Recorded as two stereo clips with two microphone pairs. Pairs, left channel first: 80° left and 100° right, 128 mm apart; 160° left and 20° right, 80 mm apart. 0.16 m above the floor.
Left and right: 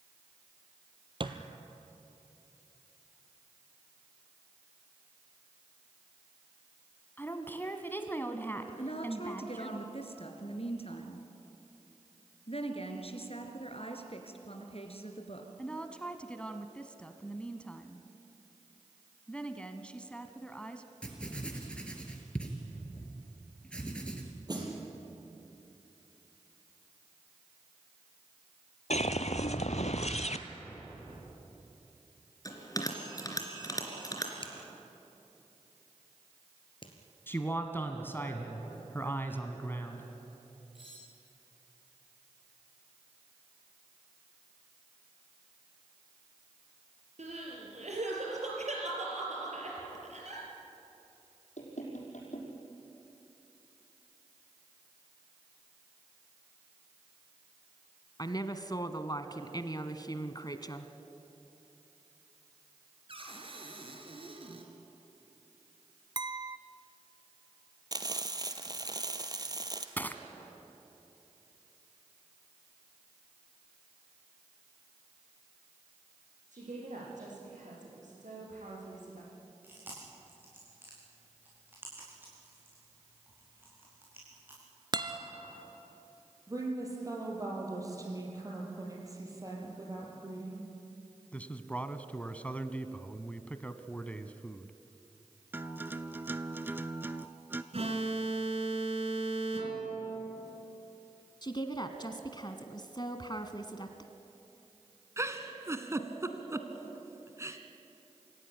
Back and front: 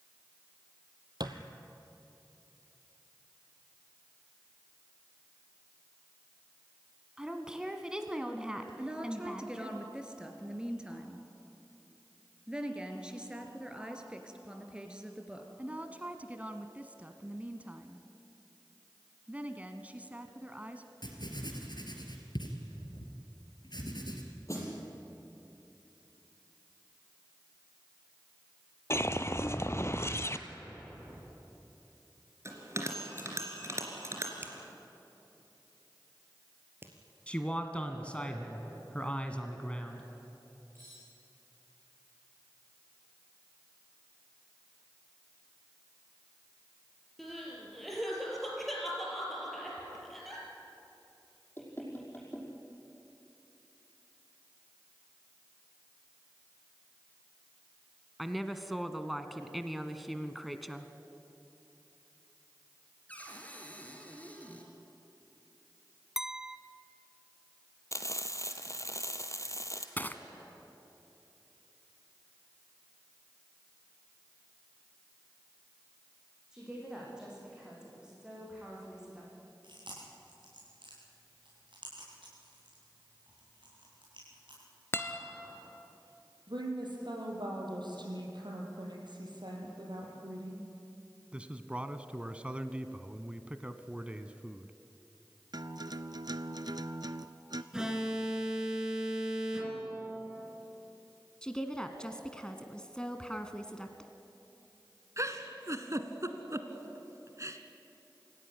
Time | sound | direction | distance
1.2 | a thud | 50° right | 1.4 m
7.2 | a woman speaking | 40° left | 1.3 m
8.8 | a woman speaking | 55° left | 3 m
15.6 | a woman speaking | 10° left | 1.1 m
21.0 | writing | 160° left | 3 m
24.5 | a snare drum | 155° right | 5.5 m
28.9 | a whoosh | 105° left | 0.9 m
32.5 | a bell | 25° left | 3 m
34.4 | a finger snap | 35° left | 2.5 m
37.3 | a man speaking | 115° left | 1.5 m
40.8 | cutlery clinking | 140° right | 8.5 m
47.2 | crying | 115° right | 5 m
51.6 | knocking | 95° left | 6 m
58.2 | a woman speaking | 65° left | 1.2 m
63.1 | a cupboard door | 135° right | 3 m
66.2 | a clink | 100° right | 0.7 m
67.9 | frying | 155° right | 1.3 m
70.0 | crushing | 140° left | 1.0 m
76.5 | a woman speaking | 100° right | 9 m
79.6 | chewing | 25° right | 8.5 m
84.9 | a guitar | 145° right | 1.6 m
86.5 | a woman speaking | 35° right | 5.5 m
91.3 | a man speaking | 20° left | 1.0 m
95.5 | a guitar | 30° right | 0.8 m
97.7 | an alarm | 100° right | 3 m
101.4 | a woman speaking | 85° left | 1.2 m
105.2 | a giggle | 45° right | 1.5 m